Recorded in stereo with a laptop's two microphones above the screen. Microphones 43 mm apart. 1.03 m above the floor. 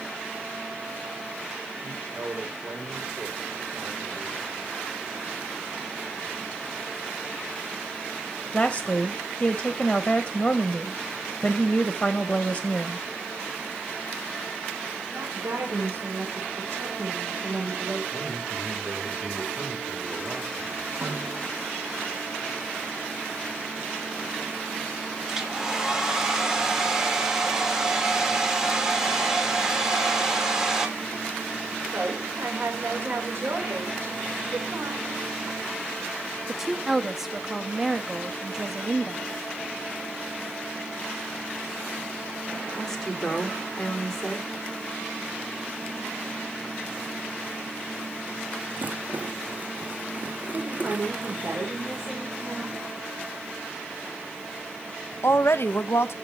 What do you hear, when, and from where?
1.8 s a man speaking: 60° right (ahead or behind), 3 m
8.5 s a woman speaking: 20° left (ahead or behind), 0.8 m
15.1 s a woman speaking: 60° right (ahead or behind), 4 m
18.1 s a man speaking: 50° right (ahead or behind), 3.5 m
21.0 s a snare drum: 70° right (ahead or behind), 3.5 m
25.3 s a hair dryer: 10° right (ahead or behind), 2.5 m
31.9 s a woman speaking: 70° right (ahead or behind), 4.5 m
36.5 s a woman speaking: 5° right (ahead or behind), 1.3 m
42.7 s a woman speaking: 10° left (ahead or behind), 3.5 m
48.8 s a rattle: 40° right (ahead or behind), 1.5 m
50.5 s a woman speaking: 30° right (ahead or behind), 4.5 m
55.2 s a woman speaking: 70° left (ahead or behind), 0.8 m